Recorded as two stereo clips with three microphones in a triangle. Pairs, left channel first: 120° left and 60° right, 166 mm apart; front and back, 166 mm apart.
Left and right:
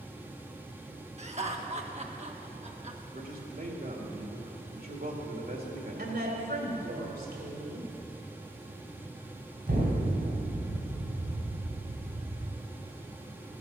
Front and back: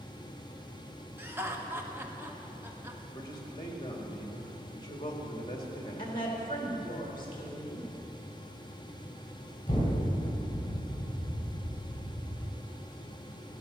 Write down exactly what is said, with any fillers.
We're just plain young. You should welcome the best of it. And that friend of yours, Katie.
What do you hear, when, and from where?
1.2 s laughter: 105° right, 1.5 m
3.1 s a man speaking: 60° right, 2.5 m
6.0 s a woman speaking: 60° right, 3 m
9.7 s an explosion: 50° right, 3 m